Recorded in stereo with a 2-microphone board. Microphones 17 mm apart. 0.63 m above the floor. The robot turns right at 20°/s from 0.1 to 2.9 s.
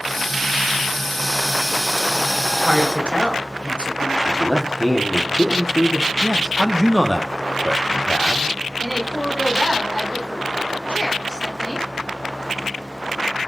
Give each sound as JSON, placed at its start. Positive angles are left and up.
{"t": 2.6, "sound": "a woman speaking", "side_deg": 80, "distance_m": 2.5}
{"t": 4.2, "sound": "a man speaking", "side_deg": -20, "distance_m": 0.8}
{"t": 6.2, "sound": "a man speaking", "side_deg": 10, "distance_m": 0.6}
{"t": 8.8, "sound": "a woman speaking", "side_deg": 70, "distance_m": 2.0}